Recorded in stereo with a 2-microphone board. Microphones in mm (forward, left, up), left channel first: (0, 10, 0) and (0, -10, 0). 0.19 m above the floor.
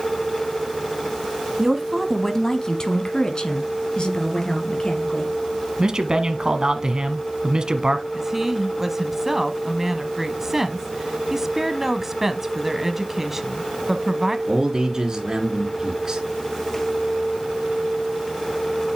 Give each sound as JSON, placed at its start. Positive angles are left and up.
{"t": 1.6, "sound": "a woman speaking", "side_deg": -5, "distance_m": 1.3}
{"t": 5.8, "sound": "a man speaking", "side_deg": -35, "distance_m": 1.2}
{"t": 8.1, "sound": "a woman speaking", "side_deg": -15, "distance_m": 1.0}
{"t": 14.5, "sound": "a man speaking", "side_deg": -30, "distance_m": 2.5}